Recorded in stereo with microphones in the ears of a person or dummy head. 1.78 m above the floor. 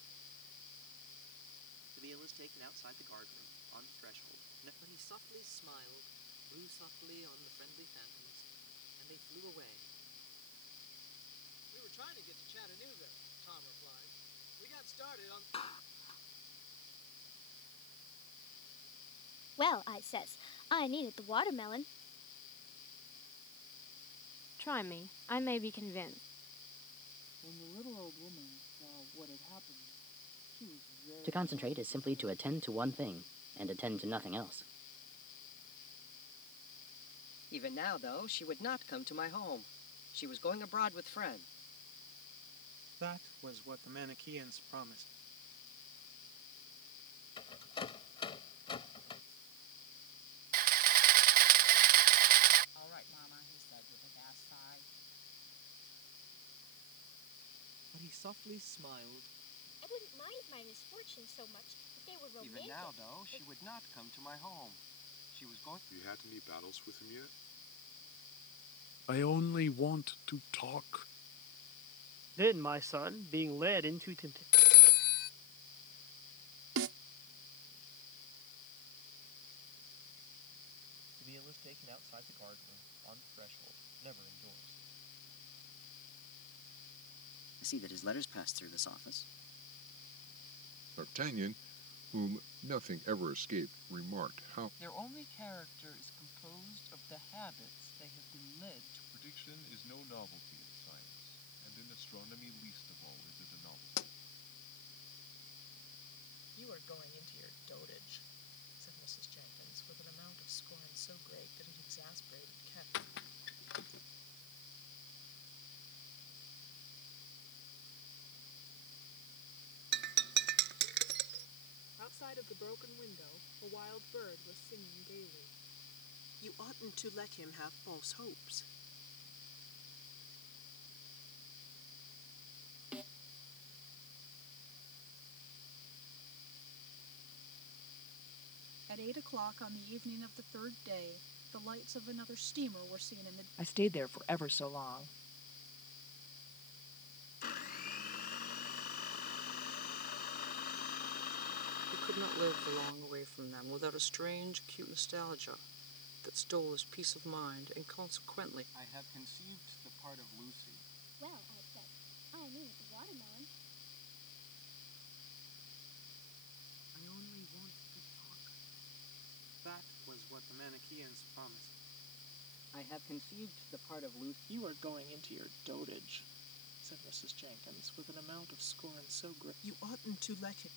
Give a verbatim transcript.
The meal is taken outside the guardroom, on the threshold. When he softly smiled, blew softly on the friendly phantoms, and they flew away. We were trying to get to Chattanooga, Tom replied. We got started on... Well, I says, I needed the watermelon. Try me. I may be convinced. When the little old woman saw what had happened, she was very... To concentrate is simply to attend to one thing, and attend to nothing else. Even now, though, she would not come to my home. She was going abroad with Fred. That was what the Manichaeans promised. All right, Mama, he said with a vast sigh. But he softly smiled. I wouldn't mind my misfortune so much if they were romantic. Even now, though, she would not come to my home. She was going... You had any battles with him yet? I only want to talk. Then, my son, being led into temptation... The meal is taken outside the guardroom, on the threshold, never indoors. I see that his letters pass through this office. D'Artagnan, whom nothing ever escaped, remarked how... Their only character is composed of the habits they have been led to. Prediction is no novelty in science, and in astronomy least of all is it a novelty. You are going into your dotage, said Missus Jenkins, with an amount of scorn so great that it exasperated Kevin. Outside of the broken window, a wild bird was singing gaily. You oughtn't to let him have false hopes. At eight o'clock on the evening of the third day, the lights of another steamer were seen in the... I stayed there for ever so long. Could not live long away from them without a strange, acute nostalgia that stole his peace of mind, and consequently... I have conceived the part of Lucy. Well, I said, I needed the watermelon. I only want to talk. That was what the Manichaeans promised. I have conceived the part of Lucy. You are going into your dotage, said Missus Jenkins, with an amount of scorn so great. You oughtn't to let him...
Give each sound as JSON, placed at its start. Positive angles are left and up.
{"t": 2.0, "sound": "a man speaking", "side_deg": -75}
{"t": 4.8, "sound": "a man speaking", "side_deg": -85}
{"t": 11.7, "sound": "a man speaking", "side_deg": 65}
{"t": 15.5, "sound": "a clap", "side_deg": 35}
{"t": 19.6, "sound": "a woman speaking", "side_deg": 30}
{"t": 24.6, "sound": "a woman speaking", "side_deg": 15}
{"t": 27.4, "sound": "a woman speaking", "side_deg": 20}
{"t": 31.2, "sound": "a man speaking", "side_deg": -10}
{"t": 37.5, "sound": "a man speaking", "side_deg": 55}
{"t": 43.0, "sound": "a man speaking", "side_deg": -65}
{"t": 47.4, "sound": "a rattle", "side_deg": 30}
{"t": 50.5, "sound": "a camera shutter", "side_deg": -50}
{"t": 52.8, "sound": "a woman speaking", "side_deg": 65}
{"t": 57.9, "sound": "a man speaking", "side_deg": -55}
{"t": 59.8, "sound": "a woman speaking", "side_deg": 35}
{"t": 62.4, "sound": "a man speaking", "side_deg": 10}
{"t": 65.9, "sound": "a man speaking", "side_deg": 75}
{"t": 69.1, "sound": "a man speaking", "side_deg": 55}
{"t": 72.4, "sound": "a man speaking", "side_deg": -15}
{"t": 74.5, "sound": "a phone ringing", "side_deg": 60}
{"t": 76.8, "sound": "a snare drum", "side_deg": -80}
{"t": 81.2, "sound": "a man speaking", "side_deg": -40}
{"t": 87.6, "sound": "a man speaking", "side_deg": 85}
{"t": 91.0, "sound": "a man speaking", "side_deg": -45}
{"t": 94.8, "sound": "a woman speaking", "side_deg": 10}
{"t": 99.1, "sound": "a man speaking", "side_deg": 55}
{"t": 104.0, "sound": "a pop", "side_deg": 75}
{"t": 106.6, "sound": "a woman speaking", "side_deg": 70}
{"t": 112.9, "sound": "a squeak", "side_deg": 65}
{"t": 119.9, "sound": "breaking glass", "side_deg": -65}
{"t": 122.0, "sound": "a woman speaking", "side_deg": 70}
{"t": 126.4, "sound": "a woman speaking", "side_deg": 85}
{"t": 132.9, "sound": "a snare drum", "side_deg": -5}
{"t": 138.9, "sound": "a woman speaking", "side_deg": -70}
{"t": 143.6, "sound": "a woman speaking", "side_deg": 10}
{"t": 147.4, "sound": "a blender", "side_deg": 55}
{"t": 151.9, "sound": "a woman speaking", "side_deg": -80}
{"t": 158.7, "sound": "a man speaking", "side_deg": -20}
{"t": 161.2, "sound": "a woman speaking", "side_deg": -40}
{"t": 166.9, "sound": "a man speaking", "side_deg": 75}
{"t": 169.6, "sound": "a man speaking", "side_deg": -80}
{"t": 172.7, "sound": "a man speaking", "side_deg": 10}
{"t": 174.5, "sound": "a woman speaking", "side_deg": -35}
{"t": 179.6, "sound": "a woman speaking", "side_deg": 70}